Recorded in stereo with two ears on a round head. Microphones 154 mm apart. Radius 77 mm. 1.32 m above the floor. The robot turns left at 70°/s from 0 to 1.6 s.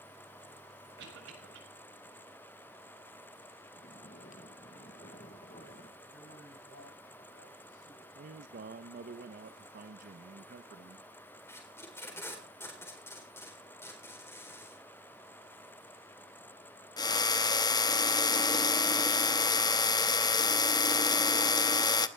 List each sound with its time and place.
1.0 s a cough: 65° right (ahead or behind), 7.5 m; by 1.6 s 70° right (ahead or behind), 7.5 m
3.8 s snoring: 45° left (ahead or behind), 1.4 m
6.0 s a man speaking: 75° left (ahead or behind), 9.5 m
8.2 s a man speaking: 55° right (ahead or behind), 1.0 m
11.5 s tape being pulled: 15° left (ahead or behind), 4 m
17.0 s a drill: 25° left (ahead or behind), 0.8 m